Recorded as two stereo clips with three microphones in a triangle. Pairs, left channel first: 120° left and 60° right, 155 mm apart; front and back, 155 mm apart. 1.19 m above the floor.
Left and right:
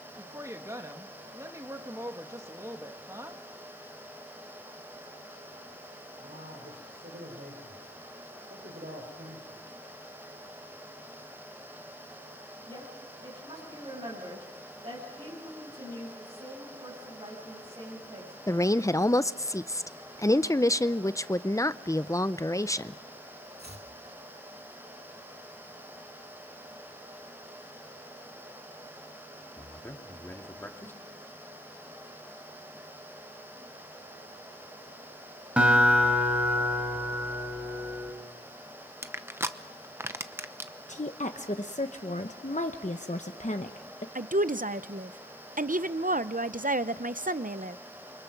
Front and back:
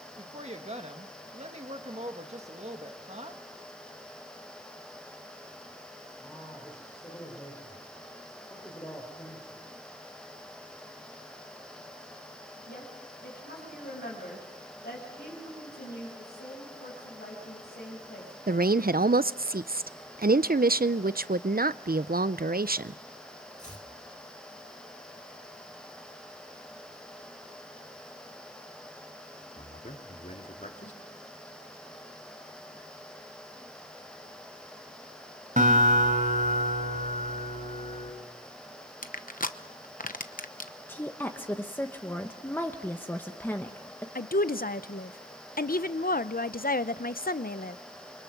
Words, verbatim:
Before you gut him, let me work him over just a little bit, huh? Yet, it must be remembered that people continue the same course of life in the same place. The rain had almost ceased, an intermission which would not be of long duration. Okay, you ready for breakfast? T X with a search warrant might be a source of panic. I do desire to live, and even more do I desire that my son may live.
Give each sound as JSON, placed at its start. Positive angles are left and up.
{"t": 0.2, "sound": "a woman speaking", "azimuth_deg": -135, "distance_m": 1.7}
{"t": 6.2, "sound": "a man speaking", "azimuth_deg": -75, "distance_m": 4.0}
{"t": 12.7, "sound": "a woman speaking", "azimuth_deg": -10, "distance_m": 6.5}
{"t": 18.5, "sound": "a woman speaking", "azimuth_deg": -175, "distance_m": 0.5}
{"t": 23.6, "sound": "chopping", "azimuth_deg": -45, "distance_m": 2.5}
{"t": 29.6, "sound": "a man speaking", "azimuth_deg": 45, "distance_m": 2.5}
{"t": 35.6, "sound": "a guitar", "azimuth_deg": -145, "distance_m": 3.0}
{"t": 39.0, "sound": "crushing", "azimuth_deg": 15, "distance_m": 0.9}
{"t": 40.9, "sound": "a woman speaking", "azimuth_deg": 75, "distance_m": 1.0}
{"t": 44.1, "sound": "a woman speaking", "azimuth_deg": -25, "distance_m": 0.6}